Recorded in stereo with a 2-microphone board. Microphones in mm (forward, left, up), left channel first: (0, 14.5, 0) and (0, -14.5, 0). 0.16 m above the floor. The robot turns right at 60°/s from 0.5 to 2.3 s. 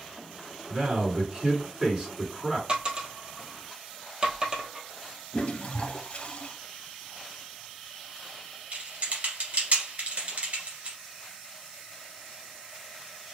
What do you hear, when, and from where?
0.7 s a man speaking: 115° right, 2 m; by 2.6 s 15° right, 2 m
2.7 s a dropped coin: 30° right (ahead or behind), 1.3 m
5.3 s a toilet flushing: 50° left (ahead or behind), 1.1 m
8.7 s typing on a keyboard: 50° right (ahead or behind), 2 m